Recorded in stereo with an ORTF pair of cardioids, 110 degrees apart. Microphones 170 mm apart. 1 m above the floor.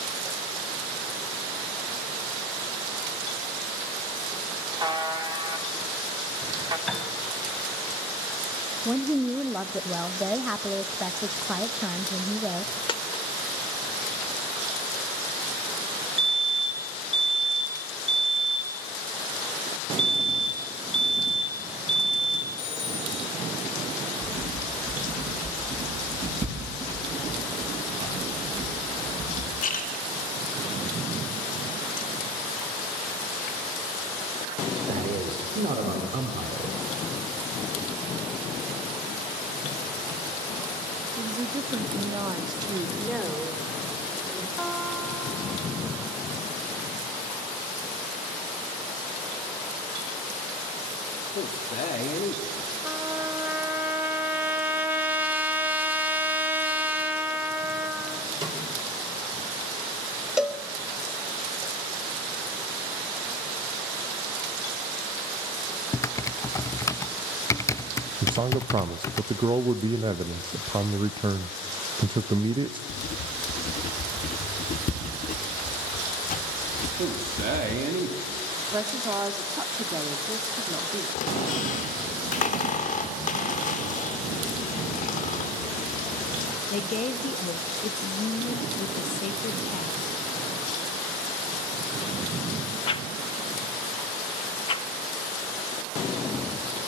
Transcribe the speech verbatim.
When he knew and loved it well, very happily expressed its quiet charms when he wrote, that is, not among umpires. There's a difference in yards, too. No. Who'd say anything? Usanga promised that the girl would be in evidence upon the return, and took immediate. Who'd say anything? Versus ours at such a day as this could not be. They gave the oath its union with the sacred text.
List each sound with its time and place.
4.8 s a buzzer: 25° right, 2.5 m
6.9 s a piano: straight ahead, 4 m
8.8 s a woman speaking: 5° right, 0.6 m
12.9 s a dropped coin: 30° left, 1.7 m
16.2 s a fire alarm: 5° left, 4 m
22.6 s a phone ringing: 30° left, 2.5 m
24.2 s writing: 40° right, 9 m
29.6 s a splash: 60° left, 3 m
34.9 s a man speaking: 50° right, 2.5 m
41.2 s a woman speaking: 25° right, 1.4 m
43.0 s a woman speaking: straight ahead, 4 m
44.6 s a guitar: straight ahead, 4 m
51.4 s a man speaking: 60° left, 2.5 m
52.9 s a trumpet: 10° right, 1.9 m
58.4 s a snare drum: 25° right, 5 m
60.4 s a cowbell: 5° right, 1.4 m
65.9 s typing on a keyboard: 20° left, 0.6 m
68.2 s a man speaking: 30° right, 0.6 m
72.9 s writing: 60° left, 1.6 m
77.0 s a man speaking: 70° right, 2.5 m
78.6 s a woman speaking: 25° right, 2 m
81.2 s a squeak: 55° left, 1.4 m
86.7 s a woman speaking: 50° left, 1.2 m
92.9 s a whoosh: 30° left, 0.6 m